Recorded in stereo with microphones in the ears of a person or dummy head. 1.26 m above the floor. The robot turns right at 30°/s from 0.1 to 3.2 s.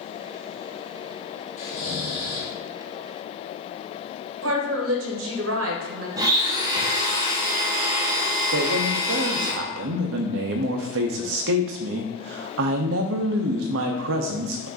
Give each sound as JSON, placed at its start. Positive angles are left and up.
{"t": 1.6, "sound": "snoring", "side_deg": 35, "distance_m": 0.9}
{"t": 4.4, "sound": "a woman speaking", "side_deg": -70, "distance_m": 1.1}
{"t": 6.2, "sound": "a blender", "side_deg": -15, "distance_m": 0.7}
{"t": 8.5, "sound": "a man speaking", "side_deg": -65, "distance_m": 0.5}